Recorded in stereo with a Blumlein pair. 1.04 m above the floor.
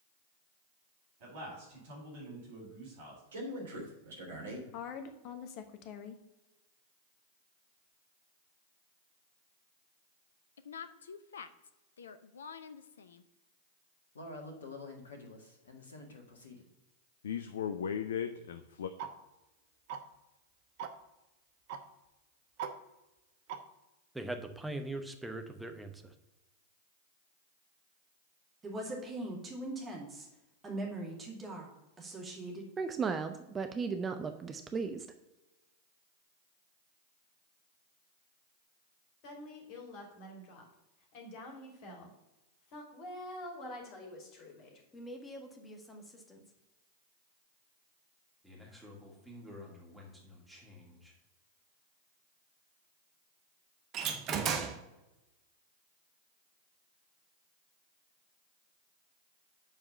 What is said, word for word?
At last, he tumbled him into a goose house. Genuine truth, Mister Darnay. Hard on the secretary. If not two facts, they are one and the same. Laura looked a little incredulous, and the senator proceeded. These were weighted and flipped. They had the pioneer spirit of their ancestors. There was a pain too intense, a memory too dark, associated... Frank smiled, but he did not look displeased. Suddenly, ill luck let him drop, and down he fell. Thump, well, what I tell you is true, Major. We may be able to be of some assistance. The inexorable finger underwent no change.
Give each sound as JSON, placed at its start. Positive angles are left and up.
{"t": 1.2, "sound": "a man speaking", "azimuth_deg": -55, "distance_m": 4.0}
{"t": 3.3, "sound": "a man speaking", "azimuth_deg": -65, "distance_m": 3.0}
{"t": 4.7, "sound": "a woman speaking", "azimuth_deg": 40, "distance_m": 1.1}
{"t": 10.6, "sound": "a woman speaking", "azimuth_deg": 65, "distance_m": 0.5}
{"t": 14.2, "sound": "a man speaking", "azimuth_deg": 65, "distance_m": 1.6}
{"t": 17.2, "sound": "a man speaking", "azimuth_deg": 65, "distance_m": 0.5}
{"t": 19.0, "sound": "ticking", "azimuth_deg": -50, "distance_m": 0.8}
{"t": 24.1, "sound": "a man speaking", "azimuth_deg": -5, "distance_m": 0.9}
{"t": 28.6, "sound": "a woman speaking", "azimuth_deg": -20, "distance_m": 2.5}
{"t": 32.8, "sound": "a woman speaking", "azimuth_deg": -20, "distance_m": 0.6}
{"t": 39.2, "sound": "a woman speaking", "azimuth_deg": 45, "distance_m": 2.5}
{"t": 42.9, "sound": "a woman speaking", "azimuth_deg": 35, "distance_m": 3.0}
{"t": 44.9, "sound": "a woman speaking", "azimuth_deg": 10, "distance_m": 1.5}
{"t": 48.4, "sound": "a man speaking", "azimuth_deg": -5, "distance_m": 2.5}
{"t": 53.9, "sound": "a door slam", "azimuth_deg": -35, "distance_m": 1.0}